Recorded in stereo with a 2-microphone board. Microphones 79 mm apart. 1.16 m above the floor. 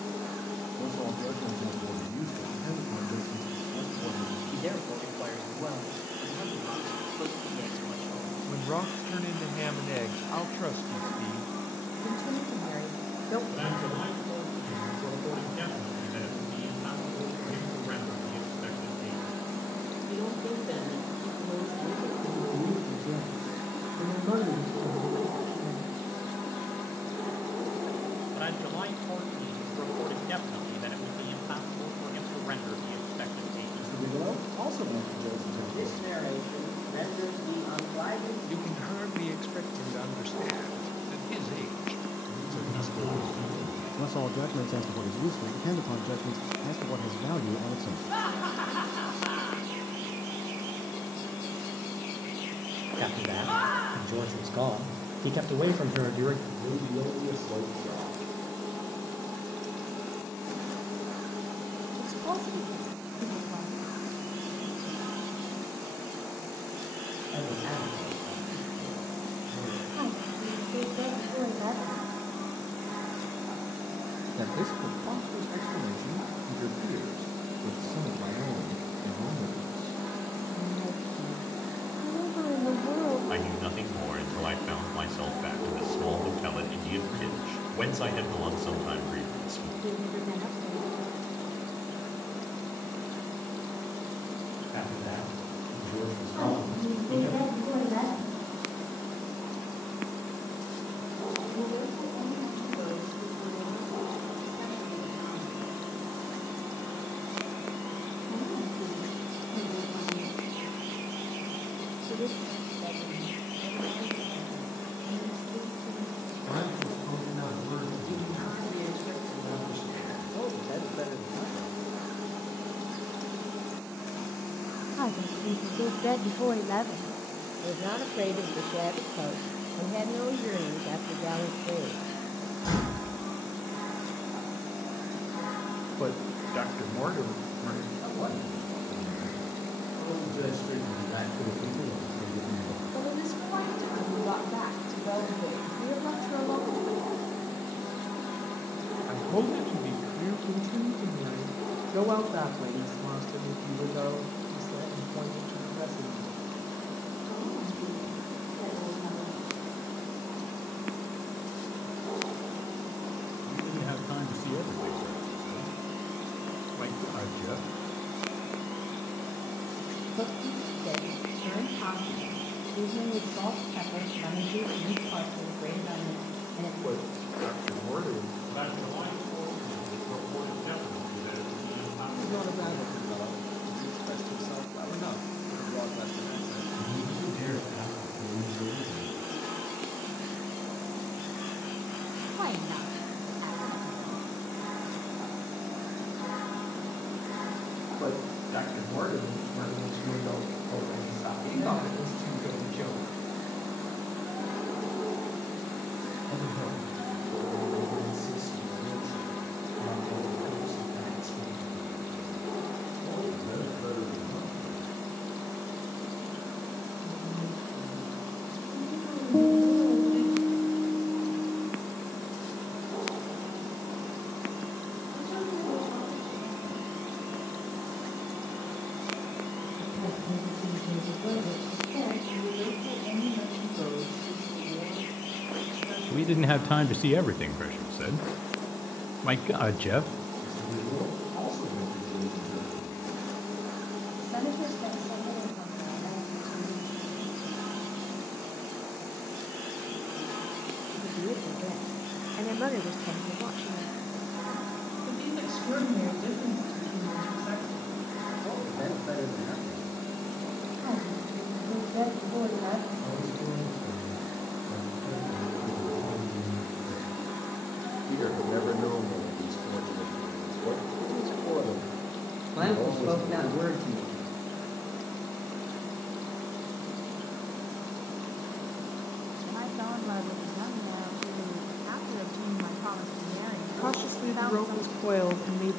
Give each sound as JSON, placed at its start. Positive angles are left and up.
{"t": 0.8, "sound": "a man speaking", "side_deg": 50, "distance_m": 1.6}
{"t": 4.5, "sound": "a man speaking", "side_deg": 10, "distance_m": 2.5}
{"t": 8.5, "sound": "a man speaking", "side_deg": 25, "distance_m": 0.6}
{"t": 12.0, "sound": "a woman speaking", "side_deg": 45, "distance_m": 1.2}
{"t": 13.5, "sound": "a man speaking", "side_deg": 10, "distance_m": 3.5}
{"t": 20.1, "sound": "a woman speaking", "side_deg": 15, "distance_m": 3.5}
{"t": 22.2, "sound": "a woman speaking", "side_deg": -55, "distance_m": 1.7}
{"t": 28.3, "sound": "a man speaking", "side_deg": 30, "distance_m": 1.3}
{"t": 33.8, "sound": "a man speaking", "side_deg": -70, "distance_m": 1.5}
{"t": 35.7, "sound": "a man speaking", "side_deg": 50, "distance_m": 2.5}
{"t": 38.5, "sound": "a man speaking", "side_deg": 10, "distance_m": 0.7}
{"t": 42.3, "sound": "a man speaking", "side_deg": 15, "distance_m": 6.0}
{"t": 44.0, "sound": "a man speaking", "side_deg": 60, "distance_m": 0.5}
{"t": 48.1, "sound": "laughter", "side_deg": 25, "distance_m": 2.5}
{"t": 53.0, "sound": "a man speaking", "side_deg": -65, "distance_m": 1.1}
{"t": 56.5, "sound": "a man speaking", "side_deg": -40, "distance_m": 3.5}
{"t": 62.0, "sound": "a woman speaking", "side_deg": -40, "distance_m": 1.5}
{"t": 67.3, "sound": "a woman speaking", "side_deg": -5, "distance_m": 5.0}
{"t": 70.0, "sound": "a woman speaking", "side_deg": -60, "distance_m": 2.5}
{"t": 74.4, "sound": "a man speaking", "side_deg": -60, "distance_m": 1.1}
{"t": 80.5, "sound": "a woman speaking", "side_deg": 20, "distance_m": 0.8}
{"t": 83.3, "sound": "a man speaking", "side_deg": 0, "distance_m": 3.0}
{"t": 89.8, "sound": "a woman speaking", "side_deg": -25, "distance_m": 1.7}
{"t": 94.7, "sound": "a man speaking", "side_deg": 65, "distance_m": 7.0}
{"t": 96.3, "sound": "a woman speaking", "side_deg": 25, "distance_m": 6.5}
{"t": 101.5, "sound": "a woman speaking", "side_deg": 85, "distance_m": 4.0}
{"t": 108.3, "sound": "a woman speaking", "side_deg": 80, "distance_m": 9.5}
{"t": 112.1, "sound": "a woman speaking", "side_deg": -35, "distance_m": 1.5}
{"t": 116.5, "sound": "a man speaking", "side_deg": 80, "distance_m": 10.0}
{"t": 118.0, "sound": "a man speaking", "side_deg": 85, "distance_m": 9.0}
{"t": 120.3, "sound": "a man speaking", "side_deg": 50, "distance_m": 1.3}
{"t": 125.0, "sound": "a woman speaking", "side_deg": 35, "distance_m": 0.7}
{"t": 127.6, "sound": "a woman speaking", "side_deg": -15, "distance_m": 0.6}
{"t": 132.6, "sound": "a door slam", "side_deg": 65, "distance_m": 6.0}
{"t": 136.0, "sound": "a man speaking", "side_deg": 25, "distance_m": 1.0}
{"t": 138.0, "sound": "a man speaking", "side_deg": 60, "distance_m": 4.0}
{"t": 141.4, "sound": "a man speaking", "side_deg": 25, "distance_m": 1.3}
{"t": 142.9, "sound": "a woman speaking", "side_deg": 60, "distance_m": 2.5}
{"t": 149.1, "sound": "a man speaking", "side_deg": 15, "distance_m": 1.1}
{"t": 150.5, "sound": "a woman speaking", "side_deg": -50, "distance_m": 1.5}
{"t": 157.3, "sound": "a woman speaking", "side_deg": 60, "distance_m": 3.5}
{"t": 163.5, "sound": "a man speaking", "side_deg": 40, "distance_m": 1.0}
{"t": 170.2, "sound": "a woman speaking", "side_deg": 15, "distance_m": 1.5}
{"t": 176.8, "sound": "a man speaking", "side_deg": 15, "distance_m": 3.5}
{"t": 178.5, "sound": "a man speaking", "side_deg": 55, "distance_m": 8.5}
{"t": 182.1, "sound": "a man speaking", "side_deg": 70, "distance_m": 0.9}
{"t": 186.8, "sound": "a man speaking", "side_deg": 25, "distance_m": 7.0}
{"t": 192.3, "sound": "a woman speaking", "side_deg": -65, "distance_m": 1.0}
{"t": 198.0, "sound": "a man speaking", "side_deg": 50, "distance_m": 3.5}
{"t": 201.5, "sound": "a woman speaking", "side_deg": 25, "distance_m": 4.5}
{"t": 206.3, "sound": "a man speaking", "side_deg": 40, "distance_m": 7.0}
{"t": 213.0, "sound": "a man speaking", "side_deg": 70, "distance_m": 7.5}
{"t": 217.0, "sound": "a woman speaking", "side_deg": 25, "distance_m": 5.5}
{"t": 219.3, "sound": "a guitar", "side_deg": 5, "distance_m": 0.8}
{"t": 225.1, "sound": "a woman speaking", "side_deg": 75, "distance_m": 6.0}
{"t": 229.8, "sound": "a woman speaking", "side_deg": 50, "distance_m": 6.5}
{"t": 232.3, "sound": "a woman speaking", "side_deg": 0, "distance_m": 3.0}
{"t": 236.1, "sound": "a man speaking", "side_deg": 20, "distance_m": 0.6}
{"t": 240.4, "sound": "a man speaking", "side_deg": 65, "distance_m": 8.0}
{"t": 244.2, "sound": "a woman speaking", "side_deg": 45, "distance_m": 3.5}
{"t": 250.9, "sound": "a woman speaking", "side_deg": -10, "distance_m": 0.6}
{"t": 255.1, "sound": "a woman speaking", "side_deg": 10, "distance_m": 5.5}
{"t": 258.4, "sound": "a man speaking", "side_deg": 15, "distance_m": 3.0}
{"t": 260.8, "sound": "a woman speaking", "side_deg": -55, "distance_m": 3.0}
{"t": 263.0, "sound": "a man speaking", "side_deg": 60, "distance_m": 5.0}
{"t": 268.1, "sound": "a man speaking", "side_deg": 65, "distance_m": 2.0}
{"t": 272.6, "sound": "a man speaking", "side_deg": -15, "distance_m": 1.4}
{"t": 279.5, "sound": "a woman speaking", "side_deg": -55, "distance_m": 0.8}
{"t": 283.8, "sound": "a woman speaking", "side_deg": 30, "distance_m": 1.0}